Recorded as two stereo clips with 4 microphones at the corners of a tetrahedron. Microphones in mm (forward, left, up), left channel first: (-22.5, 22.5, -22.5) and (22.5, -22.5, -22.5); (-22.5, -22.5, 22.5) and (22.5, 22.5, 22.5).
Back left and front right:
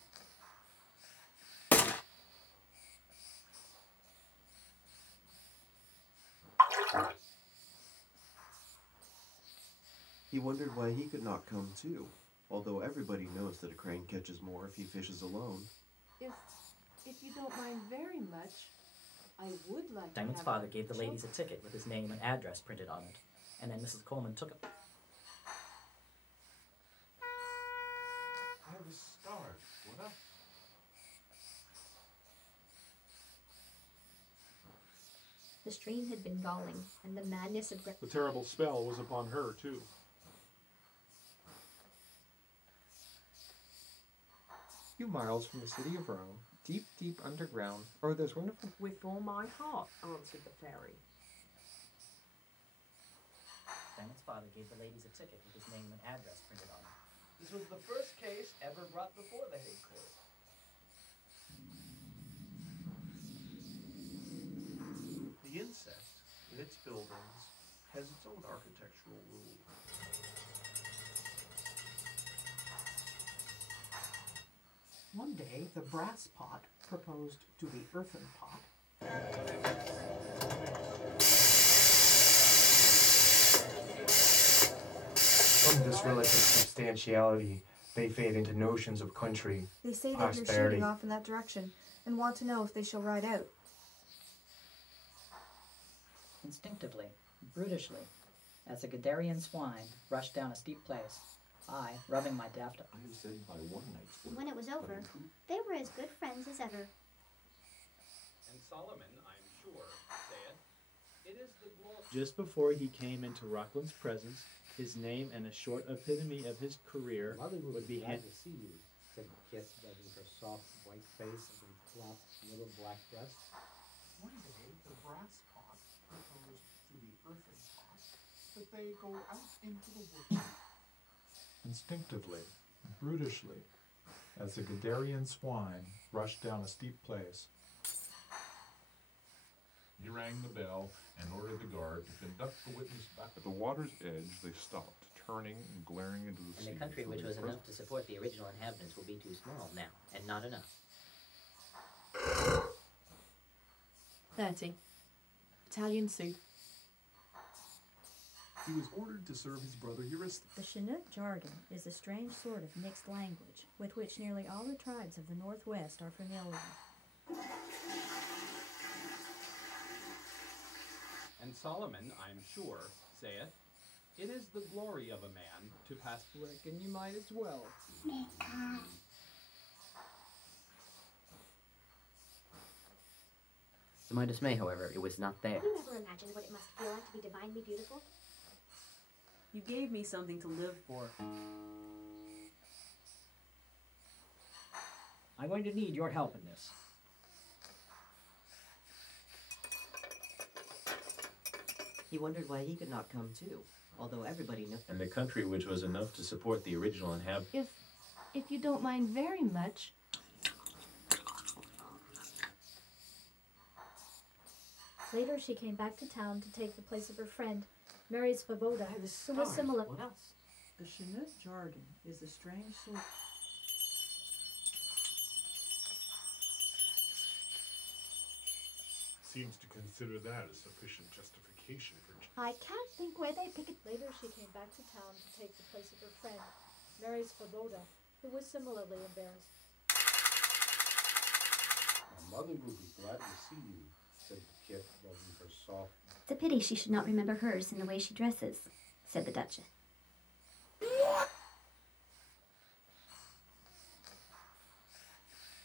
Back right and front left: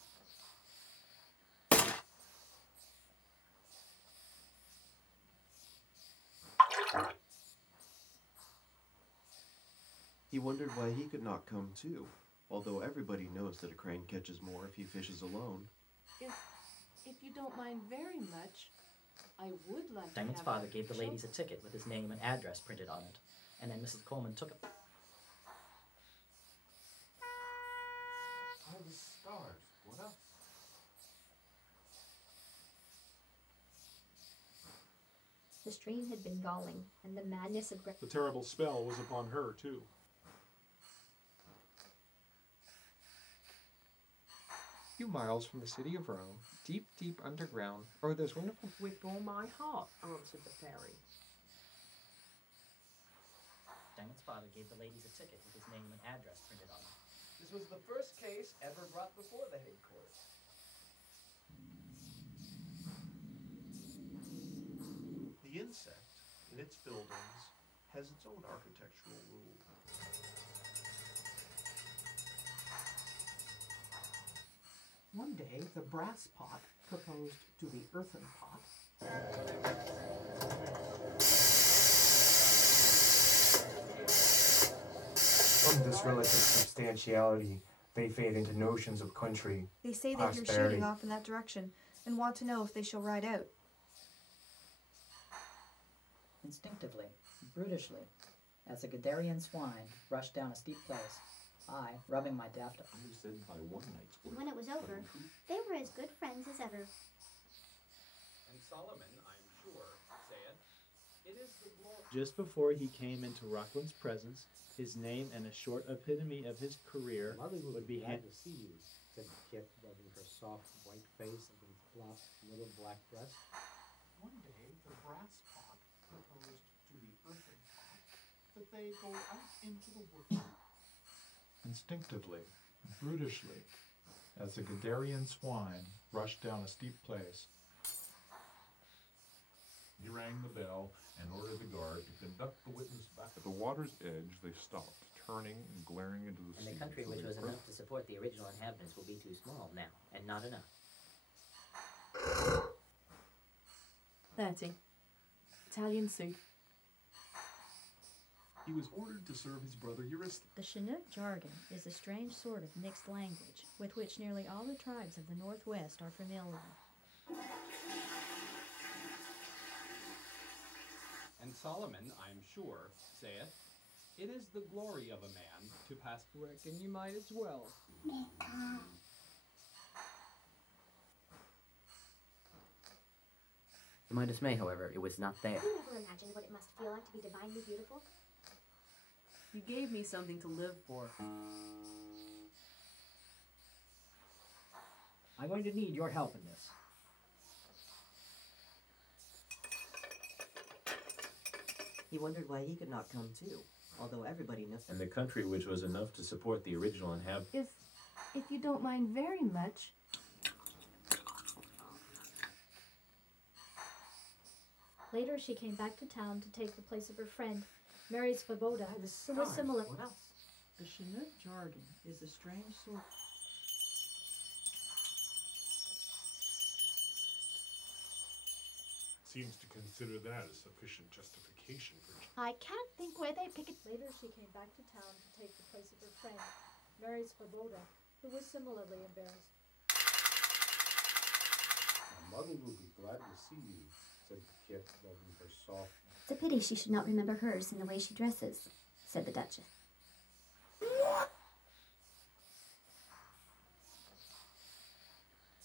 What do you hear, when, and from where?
1.7 s a gunshot: 170° left, 0.5 m
6.6 s a splash: 55° right, 0.7 m
10.3 s a man speaking: 60° right, 0.6 m
16.2 s a woman speaking: 40° right, 1.0 m
20.1 s a man speaking: 160° left, 0.8 m
24.6 s a snare drum: 120° right, 1.4 m
27.2 s a trumpet: straight behind, 0.5 m
28.6 s a man speaking: 115° right, 1.8 m
35.6 s a woman speaking: 150° right, 1.1 m
38.0 s a man speaking: 60° right, 0.7 m
45.0 s a man speaking: 55° right, 0.6 m
48.8 s a man speaking: 100° left, 0.6 m
54.0 s a man speaking: 55° right, 1.1 m
57.4 s a man speaking: 115° right, 1.8 m
61.5 s a whoosh: 5° right, 0.7 m
65.4 s a man speaking: 40° right, 1.4 m
69.8 s a bird: 170° right, 1.5 m
75.1 s a woman speaking: 175° right, 1.8 m
79.0 s a hiss: 60° left, 0.8 m
85.6 s a man speaking: 150° right, 1.7 m
89.8 s a woman speaking: 55° right, 0.8 m
96.4 s a man speaking: 125° right, 1.2 m
102.9 s a man speaking: 25° right, 1.1 m
104.2 s a woman speaking: 60° left, 1.0 m
108.5 s a man speaking: 120° right, 1.6 m
112.1 s a man speaking: 90° right, 0.6 m
117.2 s a man speaking: 165° left, 0.8 m
124.2 s a woman speaking: 40° right, 1.2 m
130.3 s a snare drum: 90° right, 0.6 m
131.6 s a man speaking: 160° left, 1.0 m
137.8 s keys jangling: 175° right, 1.3 m
140.0 s a man speaking: 120° right, 1.8 m
143.4 s a man speaking: 10° left, 0.5 m
146.6 s a man speaking: 165° right, 0.8 m
152.1 s breathing: 130° right, 1.5 m
154.4 s a woman speaking: 110° right, 0.6 m
158.7 s a man speaking: 55° right, 1.1 m
160.6 s a woman speaking: 25° right, 0.6 m
167.3 s a toilet flushing: 165° left, 1.0 m
171.4 s a man speaking: 140° left, 1.1 m
176.3 s a woman speaking: 5° right, 0.5 m
177.9 s a child speaking: 155° right, 1.1 m
184.1 s a man speaking: 175° right, 0.5 m
185.6 s a woman speaking: 160° right, 1.4 m
189.5 s a woman speaking: 85° right, 0.8 m
191.2 s a guitar: 55° left, 0.8 m
195.4 s a man speaking: 150° right, 0.6 m
199.5 s cutlery clinking: 150° left, 0.7 m
202.1 s a man speaking: 120° right, 0.8 m
204.9 s a man speaking: 125° right, 0.9 m
207.5 s a woman speaking: 115° right, 0.7 m
210.1 s chewing: 115° right, 0.7 m
215.1 s a woman speaking: 70° right, 1.2 m
218.8 s a man speaking: 125° right, 1.8 m
220.8 s a woman speaking: 20° right, 1.6 m
223.1 s a bell: 100° right, 1.1 m
229.2 s a man speaking: 155° left, 0.8 m
232.4 s a woman speaking: 55° right, 0.6 m
233.8 s a woman speaking: 135° right, 1.5 m
239.9 s a camera shutter: 100° left, 0.6 m
242.1 s a man speaking: 110° right, 1.5 m
246.3 s a woman speaking: 115° right, 0.8 m
250.8 s a shout: 125° right, 0.9 m